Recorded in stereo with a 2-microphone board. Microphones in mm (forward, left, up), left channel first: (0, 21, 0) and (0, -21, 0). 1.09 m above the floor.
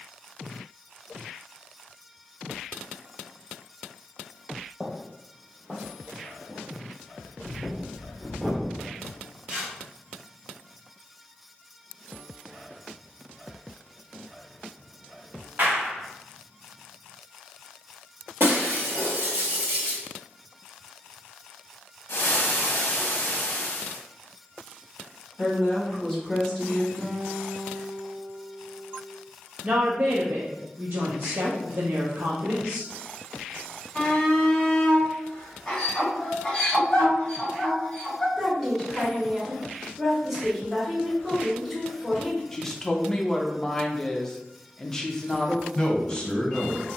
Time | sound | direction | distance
4.8 | footsteps | 5° left (ahead or behind) | 1.7 m
7.2 | breathing | 5° right (ahead or behind) | 1.6 m
9.5 | tearing paper | 25° right (ahead or behind) | 1.6 m
15.6 | a clap | 50° right (ahead or behind) | 0.9 m
18.4 | breaking glass | 70° right (ahead or behind) | 1.3 m
22.1 | frying | 60° left (ahead or behind) | 0.7 m
25.4 | a woman speaking | 10° left (ahead or behind) | 1.8 m
27.0 | a guitar | 5° right (ahead or behind) | 0.8 m
29.6 | a woman speaking | 65° right (ahead or behind) | 0.6 m
34.0 | a shout | 10° left (ahead or behind) | 1.9 m
38.4 | a woman speaking | centre (ahead or behind) | 1.7 m
42.5 | a woman speaking | 10° left (ahead or behind) | 0.6 m
45.8 | a man speaking | 25° left (ahead or behind) | 1.0 m